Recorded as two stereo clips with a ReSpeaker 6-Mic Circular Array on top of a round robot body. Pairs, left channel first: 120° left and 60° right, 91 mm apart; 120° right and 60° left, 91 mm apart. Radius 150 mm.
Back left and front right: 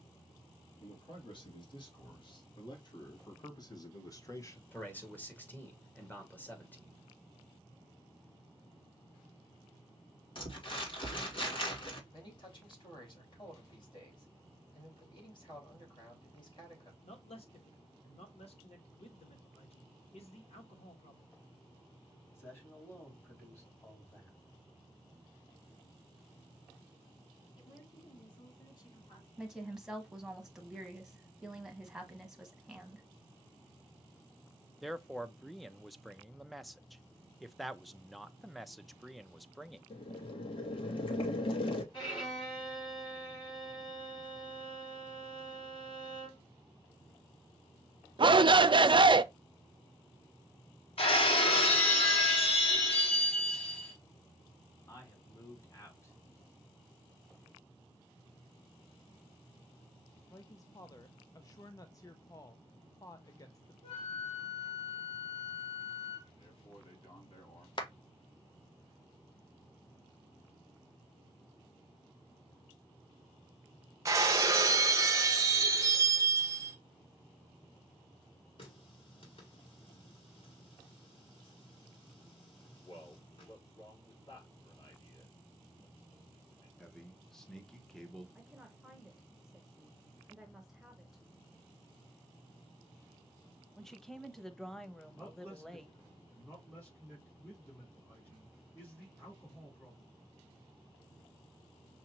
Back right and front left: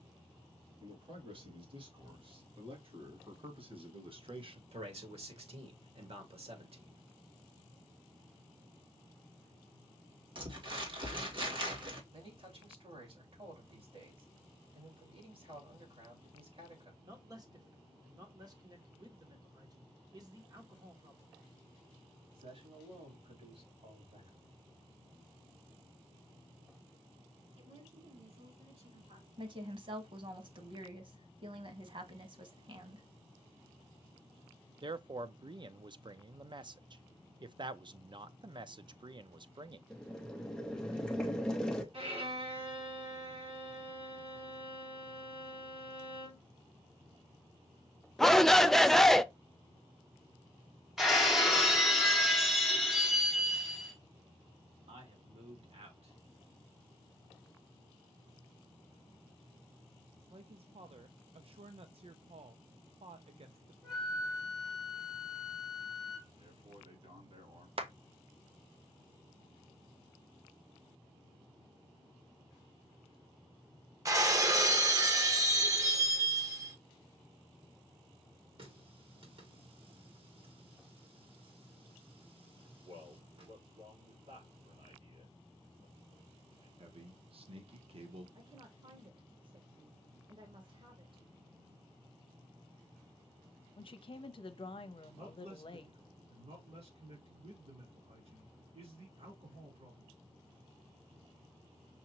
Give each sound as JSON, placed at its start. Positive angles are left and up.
{"t": 0.8, "sound": "a man speaking", "azimuth_deg": 90, "distance_m": 3.0}
{"t": 4.7, "sound": "a man speaking", "azimuth_deg": 50, "distance_m": 1.9}
{"t": 10.3, "sound": "crumpling", "azimuth_deg": 90, "distance_m": 2.0}
{"t": 12.1, "sound": "a man speaking", "azimuth_deg": 80, "distance_m": 3.0}
{"t": 17.0, "sound": "a man speaking", "azimuth_deg": 110, "distance_m": 1.7}
{"t": 22.3, "sound": "a man speaking", "azimuth_deg": 55, "distance_m": 4.0}
{"t": 27.6, "sound": "a woman speaking", "azimuth_deg": 75, "distance_m": 4.5}
{"t": 29.4, "sound": "a woman speaking", "azimuth_deg": 25, "distance_m": 1.4}
{"t": 34.8, "sound": "a man speaking", "azimuth_deg": 30, "distance_m": 0.6}
{"t": 39.9, "sound": "boiling", "azimuth_deg": 155, "distance_m": 0.6}
{"t": 41.9, "sound": "a violin", "azimuth_deg": 85, "distance_m": 3.0}
{"t": 48.2, "sound": "a shout", "azimuth_deg": -35, "distance_m": 0.7}
{"t": 51.0, "sound": "breaking glass", "azimuth_deg": 145, "distance_m": 1.2}
{"t": 54.9, "sound": "a man speaking", "azimuth_deg": 60, "distance_m": 2.0}
{"t": 60.3, "sound": "a woman speaking", "azimuth_deg": 70, "distance_m": 0.6}
{"t": 63.8, "sound": "a flute", "azimuth_deg": 145, "distance_m": 1.5}
{"t": 66.4, "sound": "a man speaking", "azimuth_deg": 85, "distance_m": 3.0}
{"t": 67.8, "sound": "a clap", "azimuth_deg": 80, "distance_m": 1.0}
{"t": 74.0, "sound": "breaking glass", "azimuth_deg": 0, "distance_m": 0.6}
{"t": 78.6, "sound": "a running tap", "azimuth_deg": 90, "distance_m": 2.5}
{"t": 82.8, "sound": "a man speaking", "azimuth_deg": 65, "distance_m": 3.5}
{"t": 86.8, "sound": "a man speaking", "azimuth_deg": 35, "distance_m": 0.9}
{"t": 88.3, "sound": "a woman speaking", "azimuth_deg": 25, "distance_m": 1.1}
{"t": 93.8, "sound": "a woman speaking", "azimuth_deg": -155, "distance_m": 0.8}
{"t": 95.1, "sound": "a man speaking", "azimuth_deg": 45, "distance_m": 3.5}